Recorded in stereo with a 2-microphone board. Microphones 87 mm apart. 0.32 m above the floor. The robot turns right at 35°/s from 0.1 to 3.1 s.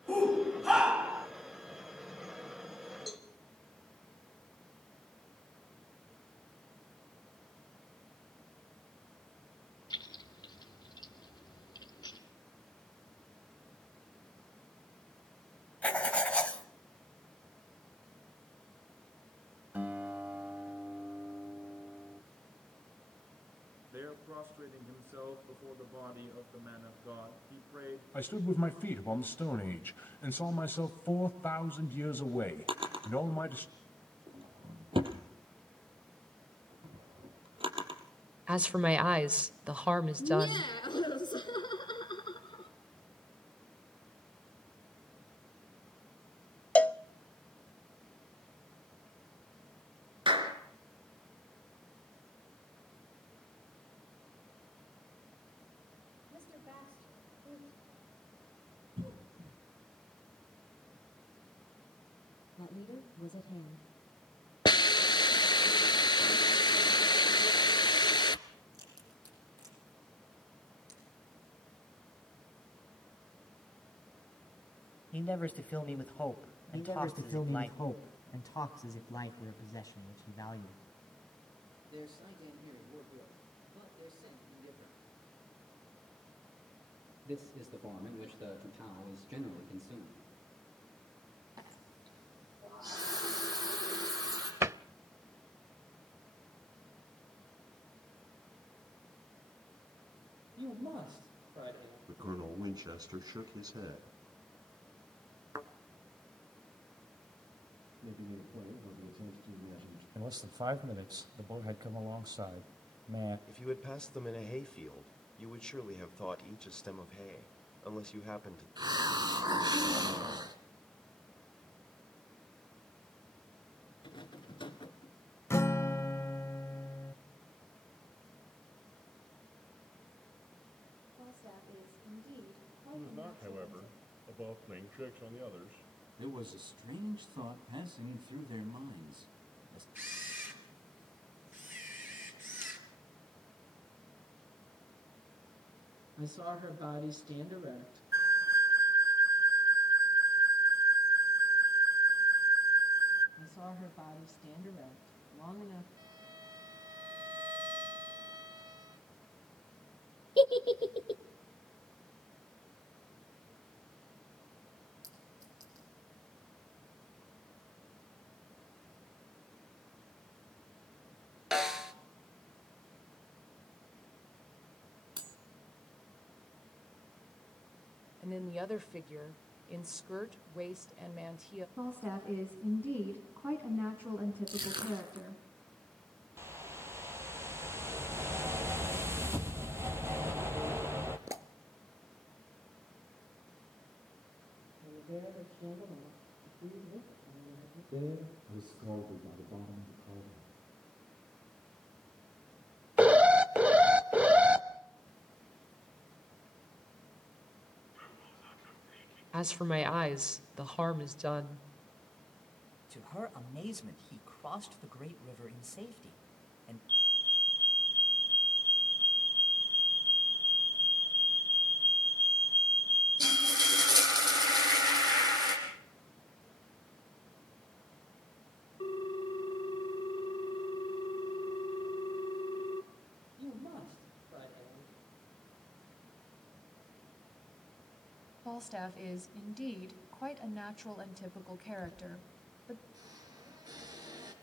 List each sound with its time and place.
0.1 s a shout: 165° left, 2.5 m; by 1.3 s 155° right, 2.5 m
3.1 s a cowbell: centre (ahead or behind), 5 m; by 3.3 s 5° right (ahead or behind), 5 m
9.9 s keys jangling: 55° left (ahead or behind), 3.5 m
15.8 s writing: 15° left (ahead or behind), 1.9 m
19.7 s a guitar: 20° right (ahead or behind), 1.3 m
23.9 s a man speaking: 25° right (ahead or behind), 3.5 m
28.1 s a man speaking: 25° left (ahead or behind), 1.6 m
32.7 s a drawer: 85° right, 3 m
38.5 s a woman speaking: 15° right (ahead or behind), 0.9 m
40.2 s laughter: 60° left (ahead or behind), 3.5 m
46.8 s a cowbell: 15° left (ahead or behind), 0.6 m
50.3 s a clap: 75° right (ahead or behind), 3.5 m
56.3 s a woman speaking: 25° right (ahead or behind), 9 m
59.0 s a cough: 75° right (ahead or behind), 4 m
62.6 s a woman speaking: 60° left (ahead or behind), 2.5 m
64.7 s a hiss: 60° left (ahead or behind), 0.7 m
68.7 s a crack: 40° right (ahead or behind), 9.5 m
75.1 s a man speaking: 20° left (ahead or behind), 1.8 m
76.7 s a man speaking: 40° left (ahead or behind), 2 m
81.9 s a man speaking: 55° right (ahead or behind), 7.5 m
87.2 s a man speaking: 40° right (ahead or behind), 7.5 m
91.6 s a running tap: 50° right (ahead or behind), 9 m
94.6 s a cupboard door: 30° right (ahead or behind), 0.6 m
100.6 s a man speaking: 55° right (ahead or behind), 7.5 m
102.1 s a man speaking: 50° right (ahead or behind), 3 m
105.5 s a thud: 35° right (ahead or behind), 1.4 m
108.0 s a man speaking: 65° right (ahead or behind), 7 m
110.2 s a man speaking: 50° right (ahead or behind), 1.3 m
113.5 s a man speaking: 10° left (ahead or behind), 1.5 m
118.8 s a hiss: 55° right (ahead or behind), 2 m
124.0 s a rattle: 65° left (ahead or behind), 2.5 m
125.5 s a guitar: 35° left (ahead or behind), 0.7 m
131.2 s a woman speaking: 65° right (ahead or behind), 7.5 m
132.9 s a man speaking: 20° right (ahead or behind), 1.4 m
136.2 s a man speaking: 65° right (ahead or behind), 3 m
139.9 s a camera shutter: 25° right (ahead or behind), 6 m
146.2 s a woman speaking: 55° right (ahead or behind), 5.5 m
148.1 s a flute: 30° right (ahead or behind), 0.6 m
153.4 s a woman speaking: 5° left (ahead or behind), 2 m
156.0 s a violin: 50° right (ahead or behind), 1.3 m
160.4 s a giggle: 70° left (ahead or behind), 2.5 m
165.0 s a clink: 40° right (ahead or behind), 8.5 m
171.5 s a snare drum: 5° right (ahead or behind), 1.5 m
175.2 s cutlery clinking: 65° right (ahead or behind), 2.0 m
178.2 s a woman speaking: 5° right (ahead or behind), 0.9 m
181.8 s a woman speaking: 25° right (ahead or behind), 3.5 m
184.5 s crushing: 60° right (ahead or behind), 5 m
186.4 s a whoosh: 30° right (ahead or behind), 2.5 m
191.3 s a pop: 40° right (ahead or behind), 1.2 m
194.8 s a woman speaking: 80° right, 7.5 m
197.9 s a man speaking: 60° right (ahead or behind), 6 m
203.0 s an alarm: 15° right (ahead or behind), 1.2 m
207.9 s whispering: 5° left (ahead or behind), 4.5 m
209.3 s a woman speaking: 10° right (ahead or behind), 1.0 m
212.9 s a man speaking: 5° left (ahead or behind), 1.5 m
216.9 s a fire alarm: 60° right (ahead or behind), 8.5 m
223.2 s frying: 55° right (ahead or behind), 7.5 m
228.8 s a ringtone: 50° left (ahead or behind), 0.8 m
233.4 s a man speaking: 70° right (ahead or behind), 9 m
238.4 s a woman speaking: 5° left (ahead or behind), 2 m
241.8 s a squeak: 45° right (ahead or behind), 4 m